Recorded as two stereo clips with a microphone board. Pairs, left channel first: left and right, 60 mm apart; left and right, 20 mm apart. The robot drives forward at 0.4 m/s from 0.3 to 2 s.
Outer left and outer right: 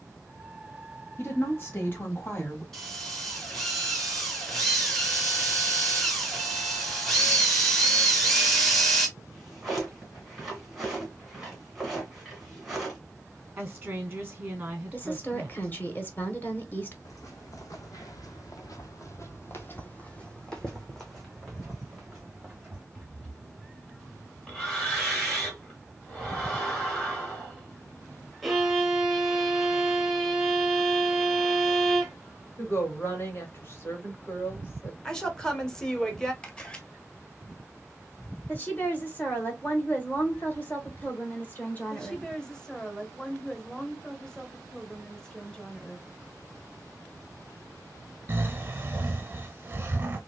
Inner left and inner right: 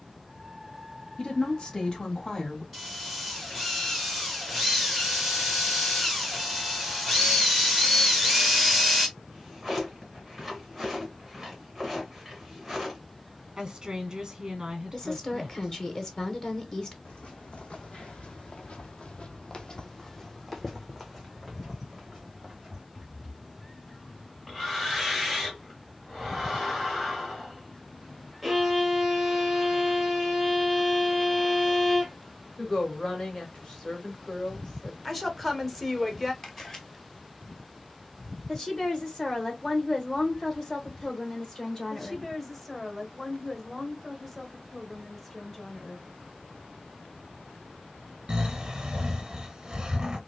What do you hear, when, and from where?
1.2 s a woman speaking: 40° left (ahead or behind), 1.2 m; by 2.6 s 35° left (ahead or behind), 1.4 m
2.7 s a drill: 5° left (ahead or behind), 1.3 m
9.2 s a drawer: centre (ahead or behind), 1.7 m
13.6 s a woman speaking: 20° right (ahead or behind), 0.9 m
14.9 s a woman speaking: 30° left (ahead or behind), 1.0 m
17.1 s footsteps: 60° left (ahead or behind), 1.3 m; by 22.9 s 5° right (ahead or behind), 2 m
22.9 s breathing: 5° left (ahead or behind), 2.5 m
28.4 s a violin: 5° right (ahead or behind), 0.9 m
32.6 s a woman speaking: 40° left (ahead or behind), 1.5 m
35.0 s a woman speaking: 10° left (ahead or behind), 1.0 m
36.4 s a camera shutter: 15° left (ahead or behind), 1.0 m
38.5 s a woman speaking: 30° left (ahead or behind), 1.3 m
41.9 s a woman speaking: 10° left (ahead or behind), 0.9 m
48.3 s snoring: 35° right (ahead or behind), 0.8 m